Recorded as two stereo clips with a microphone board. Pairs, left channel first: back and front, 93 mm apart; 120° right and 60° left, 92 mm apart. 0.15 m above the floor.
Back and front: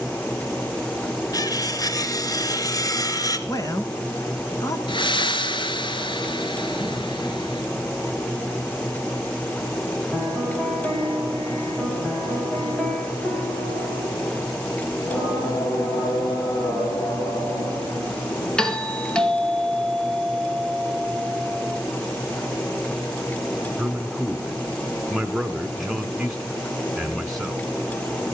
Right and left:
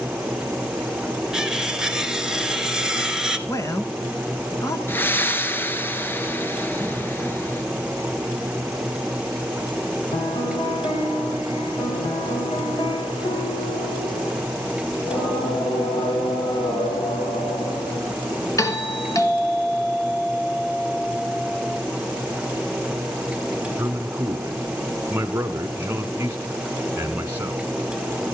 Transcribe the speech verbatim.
Well, I'll... Herman Coolidge, my brother John Eastman, and myself.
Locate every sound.
1.3 s cutlery clinking: 140° left, 1.4 m
3.5 s a woman speaking: 150° right, 1.7 m
4.9 s breathing: straight behind, 1.2 m
10.1 s a piano: 105° right, 4 m
14.9 s singing: 125° right, 7 m
18.6 s a doorbell: 105° right, 2 m
23.8 s a man speaking: 85° left, 1.2 m